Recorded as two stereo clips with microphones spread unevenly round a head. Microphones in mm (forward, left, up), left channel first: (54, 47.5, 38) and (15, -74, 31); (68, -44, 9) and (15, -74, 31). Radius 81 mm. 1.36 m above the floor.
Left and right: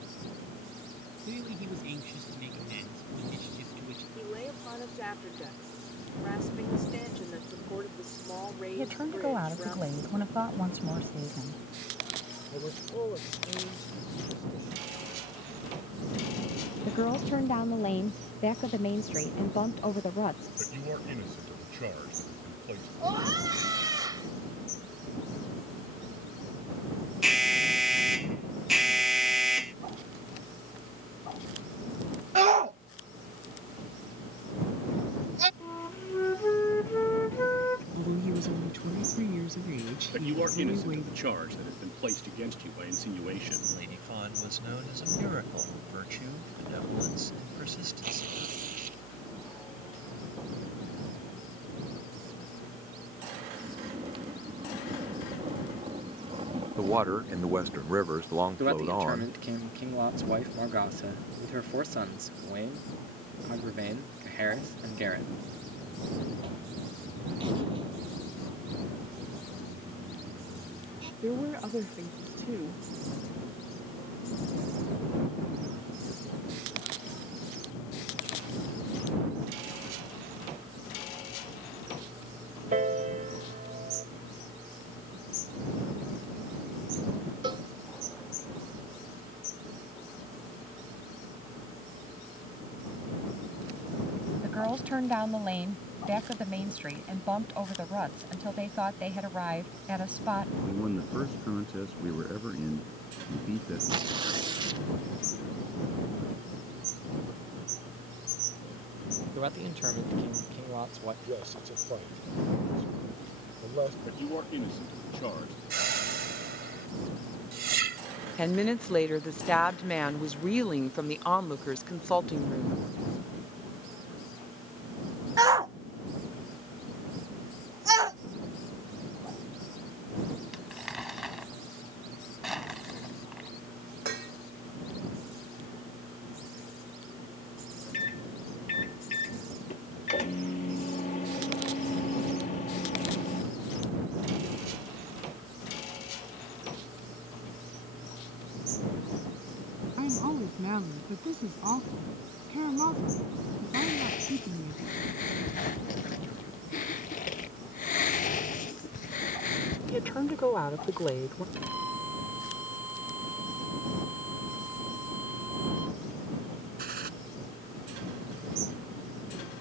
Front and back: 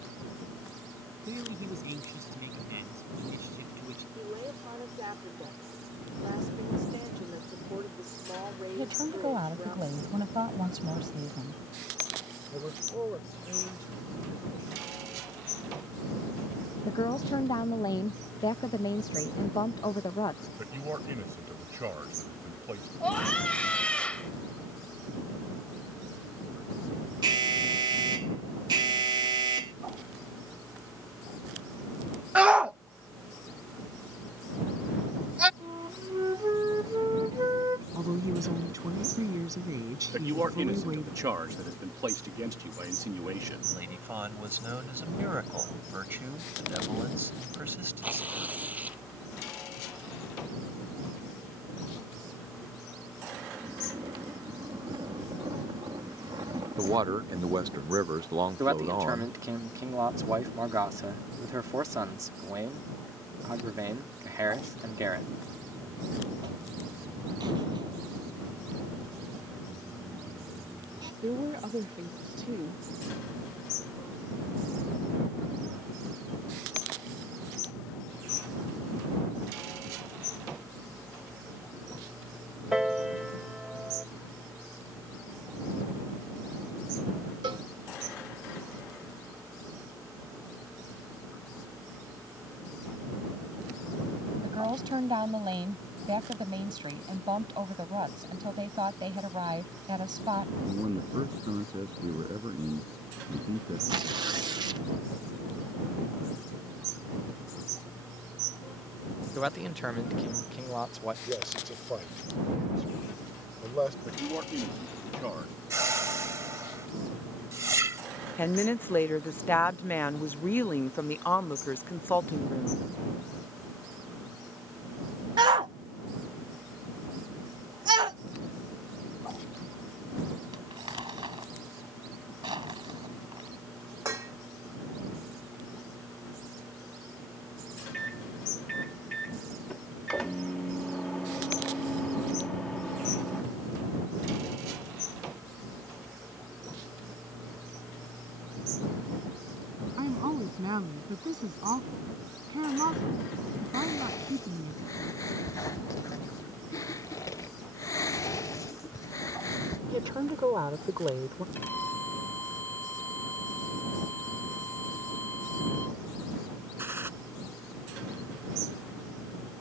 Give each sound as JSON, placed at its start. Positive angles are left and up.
{"t": 1.3, "sound": "a man speaking", "azimuth_deg": -120}
{"t": 4.2, "sound": "a woman speaking", "azimuth_deg": 155}
{"t": 8.8, "sound": "a woman speaking", "azimuth_deg": 175}
{"t": 12.5, "sound": "a man speaking", "azimuth_deg": 140}
{"t": 16.9, "sound": "a woman speaking", "azimuth_deg": 35}
{"t": 20.6, "sound": "a man speaking", "azimuth_deg": -115}
{"t": 23.0, "sound": "a scream", "azimuth_deg": -45}
{"t": 27.2, "sound": "an alarm", "azimuth_deg": 165}
{"t": 32.4, "sound": "a shout", "azimuth_deg": -80}
{"t": 35.6, "sound": "a flute", "azimuth_deg": 150}
{"t": 38.0, "sound": "a woman speaking", "azimuth_deg": -125}
{"t": 40.1, "sound": "a man speaking", "azimuth_deg": -120}
{"t": 43.7, "sound": "a man speaking", "azimuth_deg": -100}
{"t": 48.0, "sound": "tearing paper", "azimuth_deg": -90}
{"t": 53.6, "sound": "snoring", "azimuth_deg": -165}
{"t": 56.8, "sound": "a man speaking", "azimuth_deg": -170}
{"t": 58.6, "sound": "a man speaking", "azimuth_deg": -120}
{"t": 65.5, "sound": "a buzzer", "azimuth_deg": -170}
{"t": 71.2, "sound": "a woman speaking", "azimuth_deg": 175}
{"t": 82.7, "sound": "a piano", "azimuth_deg": -80}
{"t": 87.4, "sound": "a cowbell", "azimuth_deg": -170}
{"t": 94.4, "sound": "a woman speaking", "azimuth_deg": 170}
{"t": 100.6, "sound": "a man speaking", "azimuth_deg": 165}
{"t": 103.9, "sound": "tearing paper", "azimuth_deg": -165}
{"t": 109.3, "sound": "a man speaking", "azimuth_deg": -65}
{"t": 111.2, "sound": "a man speaking", "azimuth_deg": -70}
{"t": 114.0, "sound": "a man speaking", "azimuth_deg": 130}
{"t": 115.7, "sound": "a whoosh", "azimuth_deg": -115}
{"t": 118.4, "sound": "a woman speaking", "azimuth_deg": -10}
{"t": 125.4, "sound": "a shout", "azimuth_deg": -175}
{"t": 130.5, "sound": "crumpling", "azimuth_deg": 165}
{"t": 134.1, "sound": "dishes clattering", "azimuth_deg": -120}
{"t": 137.9, "sound": "a microwave", "azimuth_deg": 120}
{"t": 150.0, "sound": "a woman speaking", "azimuth_deg": -165}
{"t": 153.7, "sound": "whispering", "azimuth_deg": 55}
{"t": 159.9, "sound": "a woman speaking", "azimuth_deg": 150}
{"t": 161.6, "sound": "a violin", "azimuth_deg": -30}
{"t": 166.8, "sound": "a gunshot", "azimuth_deg": -105}